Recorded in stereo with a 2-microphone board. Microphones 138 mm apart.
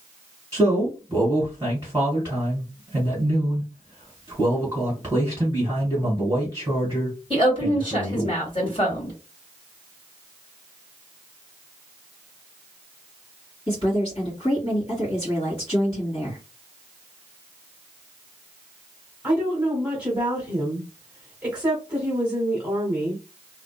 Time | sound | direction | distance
0.5 | a man speaking | 20° right (ahead or behind) | 1.6 m
7.3 | a woman speaking | 40° left (ahead or behind) | 2.5 m
13.7 | a woman speaking | 40° left (ahead or behind) | 2 m
19.2 | a woman speaking | 10° right (ahead or behind) | 1.4 m